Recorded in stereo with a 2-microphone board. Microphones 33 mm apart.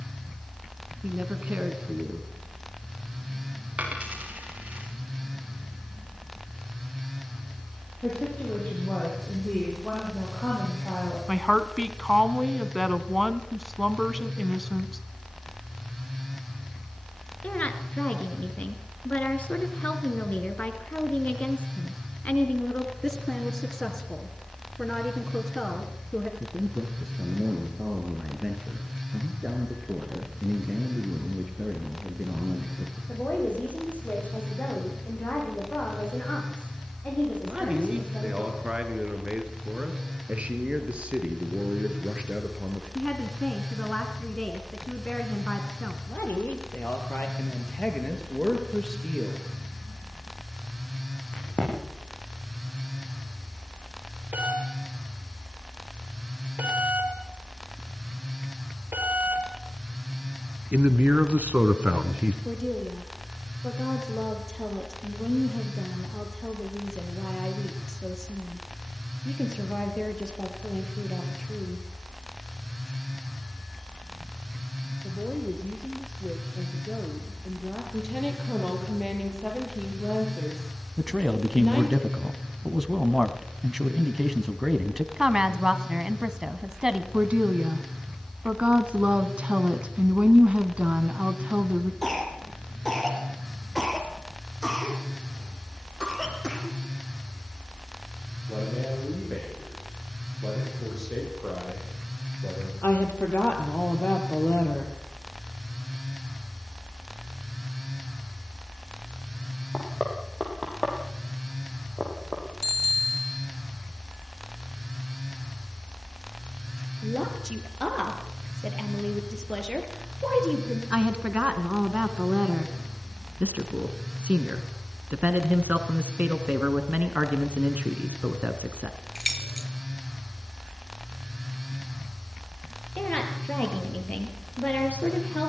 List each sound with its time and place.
1.0 s a woman speaking: 45° right (ahead or behind), 2.0 m
3.8 s a dropped coin: 45° right (ahead or behind), 7 m
8.0 s a woman speaking: 35° left (ahead or behind), 7 m
11.3 s a woman speaking: centre (ahead or behind), 1.3 m
17.4 s a woman speaking: 50° left (ahead or behind), 3 m
23.0 s a woman speaking: 20° left (ahead or behind), 3 m
26.4 s a man speaking: 10° right (ahead or behind), 3 m
33.1 s a woman speaking: 50° left (ahead or behind), 9 m
37.4 s a man speaking: 30° right (ahead or behind), 3.5 m
40.3 s a man speaking: 40° right (ahead or behind), 3.5 m
43.0 s a woman speaking: 30° left (ahead or behind), 2 m
46.1 s a man speaking: 75° left (ahead or behind), 4.5 m
47.4 s a man speaking: 30° left (ahead or behind), 4.5 m
51.3 s a crack: 40° left (ahead or behind), 10 m
54.3 s a doorbell: 70° right (ahead or behind), 5.5 m
60.7 s a man speaking: 50° right (ahead or behind), 1.6 m
62.5 s a woman speaking: 15° left (ahead or behind), 4 m
69.2 s a woman speaking: 20° left (ahead or behind), 4 m
75.0 s a woman speaking: 20° left (ahead or behind), 3 m
77.9 s a woman speaking: 10° right (ahead or behind), 5 m
81.0 s a man speaking: 5° right (ahead or behind), 1.0 m
85.2 s a woman speaking: 20° right (ahead or behind), 1.2 m
87.1 s a woman speaking: 40° right (ahead or behind), 1.2 m
92.0 s a cough: 5° left (ahead or behind), 4.5 m
98.5 s a man speaking: 15° left (ahead or behind), 9.5 m
102.8 s a woman speaking: 75° left (ahead or behind), 4 m
109.7 s knocking: 5° left (ahead or behind), 4.5 m
112.6 s a bicycle bell: 20° left (ahead or behind), 3 m
117.0 s a woman speaking: 10° right (ahead or behind), 3.5 m
120.9 s a woman speaking: 35° right (ahead or behind), 2.5 m
123.4 s a man speaking: 50° right (ahead or behind), 1.7 m
129.2 s keys jangling: 10° left (ahead or behind), 2.5 m
133.0 s a woman speaking: 55° left (ahead or behind), 5 m